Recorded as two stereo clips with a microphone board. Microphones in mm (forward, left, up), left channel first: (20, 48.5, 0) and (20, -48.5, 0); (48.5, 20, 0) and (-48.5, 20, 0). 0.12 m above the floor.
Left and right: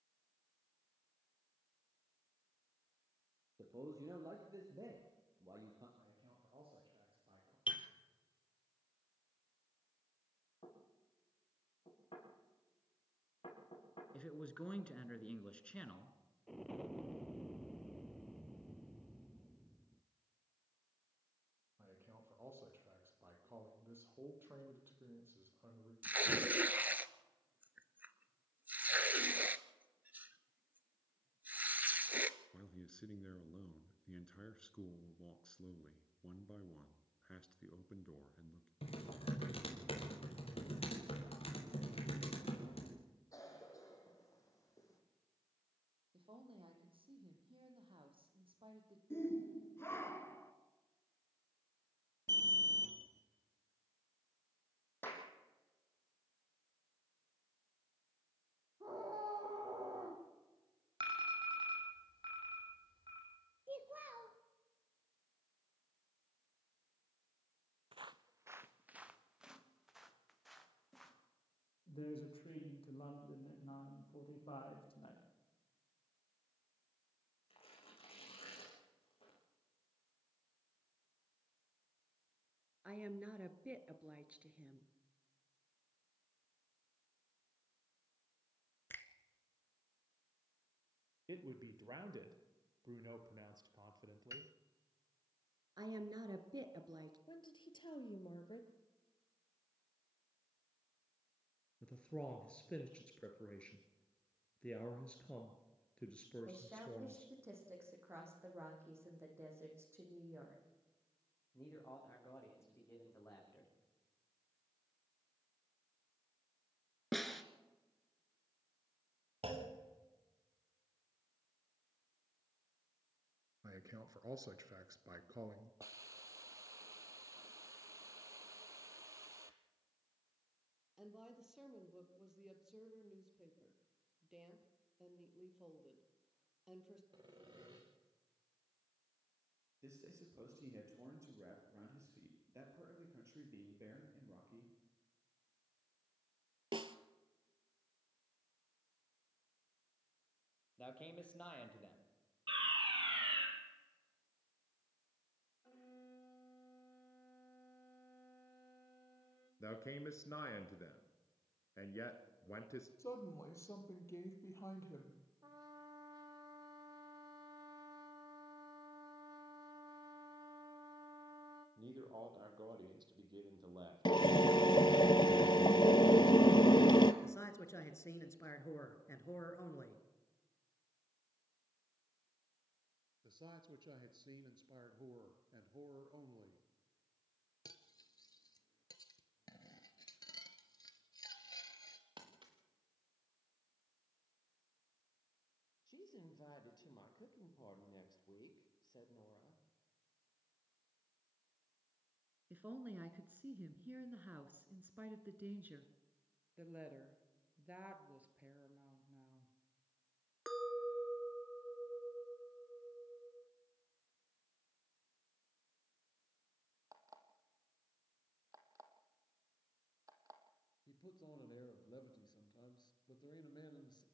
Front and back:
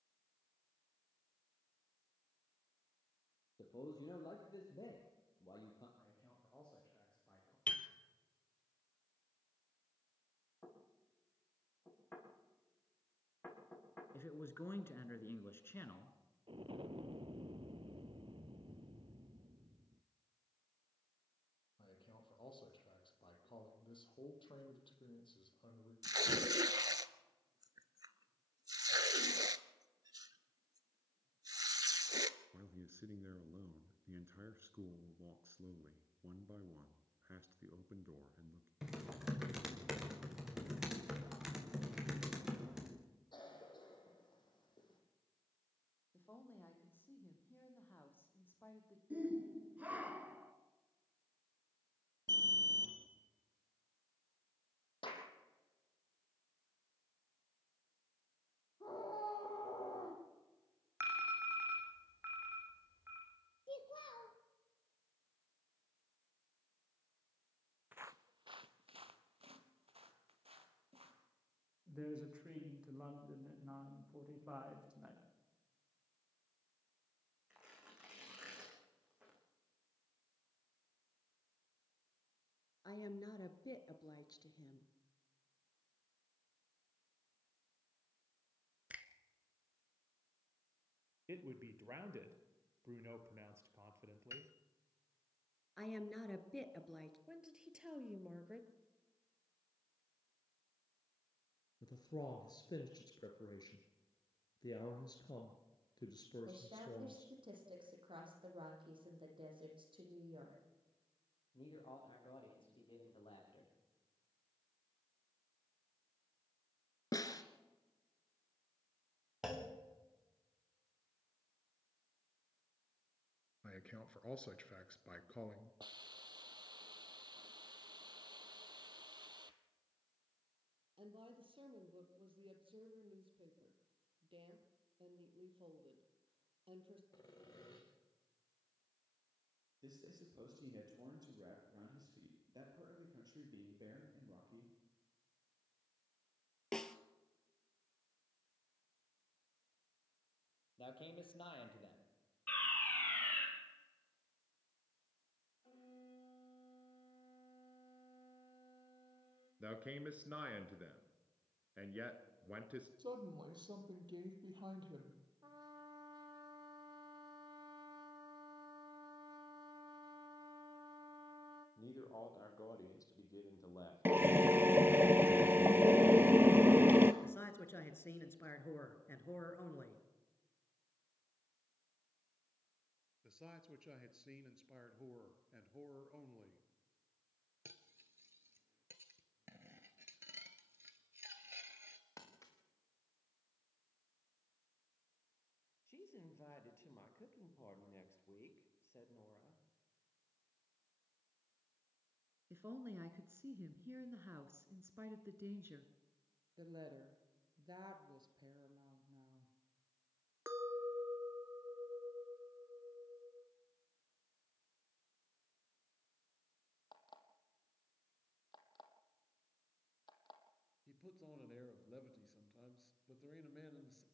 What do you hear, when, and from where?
3.6 s a man speaking: 40° right, 2.5 m
6.0 s a man speaking: 80° right, 5 m
7.7 s a piano: 75° left, 2 m
10.6 s knocking: 70° left, 8 m
14.1 s a man speaking: 25° left, 1.8 m
16.5 s an explosion: 175° left, 0.9 m
21.8 s a man speaking: 25° right, 4 m
26.0 s tearing paper: 155° right, 0.7 m
32.5 s a man speaking: 165° left, 1.3 m
38.8 s typing on a keyboard: 95° left, 5 m
43.3 s a cough: 35° left, 6 m
46.1 s a woman speaking: 70° right, 4.5 m
49.1 s a shout: 125° left, 1.7 m
52.3 s an alarm: 145° left, 3 m
55.0 s a clap: 25° left, 4.5 m
58.8 s a scream: 45° right, 6.5 m
61.0 s an alarm: 115° right, 5 m
63.7 s a child speaking: 20° right, 2.5 m
67.9 s footsteps: 110° right, 0.7 m; by 71.2 s straight behind, 4 m
71.9 s a woman speaking: 100° left, 6 m
77.5 s tearing paper: 100° left, 5.5 m
82.8 s a woman speaking: 15° right, 1.6 m
88.9 s a finger snap: 125° left, 1.1 m
91.3 s a man speaking: 125° right, 2 m
94.3 s a piano: 135° right, 0.8 m
95.8 s a woman speaking: 90° right, 1.8 m
97.3 s a woman speaking: 100° left, 2.5 m
101.8 s a man speaking: 15° left, 2.0 m
106.5 s a woman speaking: 155° right, 5.5 m
111.5 s a man speaking: 30° left, 8.5 m
117.1 s a snare drum: straight ahead, 1.7 m
119.4 s a clunk: 95° right, 5 m
123.6 s a man speaking: 70° right, 1.4 m
125.8 s a hiss: 145° right, 1.2 m
131.0 s a woman speaking: 175° right, 3 m
137.1 s sawing: 50° right, 5.5 m
139.8 s a man speaking: 145° right, 3.5 m
146.7 s a snare drum: 85° right, 1.1 m
150.8 s a man speaking: 15° left, 3.5 m
152.5 s a fire alarm: 70° right, 5.5 m
155.6 s a violin: 30° left, 9 m
159.6 s a man speaking: 115° left, 1.5 m
163.0 s a woman speaking: 145° left, 3.5 m
165.4 s a trumpet: 135° right, 1.9 m
171.8 s a man speaking: 50° right, 4 m
174.1 s a drill: 115° left, 1.0 m
177.2 s a man speaking: 50° left, 2 m
183.2 s a man speaking: 100° right, 1.7 m
187.7 s cutlery clinking: 120° left, 1.4 m
192.2 s crumpling: 60° right, 3.5 m
195.9 s a woman speaking: 60° left, 3 m
202.5 s a woman speaking: 145° right, 1.3 m
206.6 s a woman speaking: 160° right, 2.5 m
210.5 s a clink: 175° left, 0.8 m
216.9 s an alarm clock: 35° right, 2 m
220.9 s a man speaking: 90° left, 2.5 m